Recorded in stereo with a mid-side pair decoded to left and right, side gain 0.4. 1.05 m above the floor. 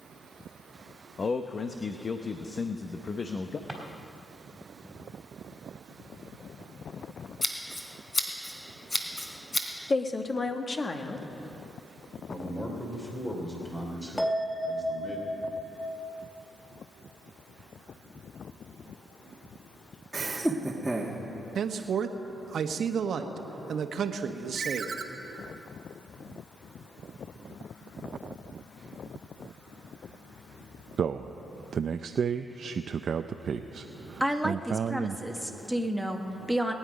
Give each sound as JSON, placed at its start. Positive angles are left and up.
{"t": 1.2, "sound": "a man speaking", "azimuth_deg": 40, "distance_m": 0.9}
{"t": 3.7, "sound": "a drawer", "azimuth_deg": -5, "distance_m": 4.0}
{"t": 7.4, "sound": "scissors", "azimuth_deg": 25, "distance_m": 2.5}
{"t": 9.9, "sound": "a woman speaking", "azimuth_deg": 30, "distance_m": 1.5}
{"t": 12.3, "sound": "a man speaking", "azimuth_deg": 20, "distance_m": 3.0}
{"t": 14.2, "sound": "a bell", "azimuth_deg": 10, "distance_m": 4.5}
{"t": 20.1, "sound": "laughter", "azimuth_deg": -10, "distance_m": 1.8}
{"t": 21.6, "sound": "a man speaking", "azimuth_deg": -60, "distance_m": 1.3}
{"t": 24.6, "sound": "a ringtone", "azimuth_deg": -40, "distance_m": 1.5}
{"t": 31.0, "sound": "a man speaking", "azimuth_deg": -50, "distance_m": 0.6}
{"t": 34.2, "sound": "a woman speaking", "azimuth_deg": -5, "distance_m": 1.7}